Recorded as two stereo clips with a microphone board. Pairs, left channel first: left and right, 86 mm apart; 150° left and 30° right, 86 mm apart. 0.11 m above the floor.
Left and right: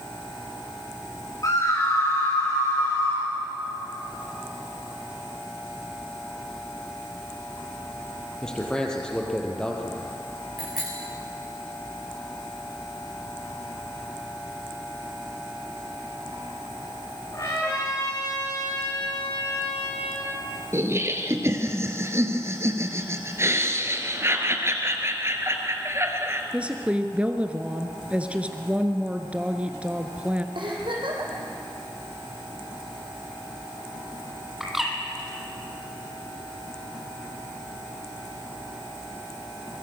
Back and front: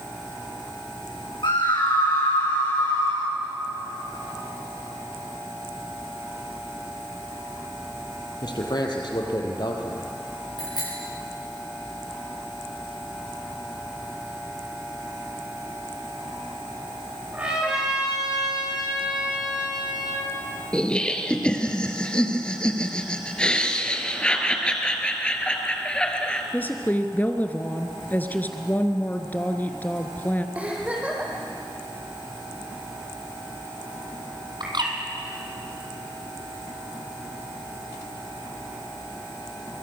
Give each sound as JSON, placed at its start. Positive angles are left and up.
{"t": 1.4, "sound": "a scream", "azimuth_deg": 135, "distance_m": 7.5}
{"t": 8.4, "sound": "a man speaking", "azimuth_deg": 170, "distance_m": 3.5}
{"t": 10.6, "sound": "a bicycle bell", "azimuth_deg": -175, "distance_m": 8.5}
{"t": 17.3, "sound": "a trumpet", "azimuth_deg": 40, "distance_m": 8.0}
{"t": 20.7, "sound": "laughter", "azimuth_deg": -135, "distance_m": 2.5}
{"t": 26.5, "sound": "a woman speaking", "azimuth_deg": -155, "distance_m": 1.4}
{"t": 30.6, "sound": "a giggle", "azimuth_deg": -105, "distance_m": 4.0}
{"t": 34.6, "sound": "a bird", "azimuth_deg": -5, "distance_m": 3.5}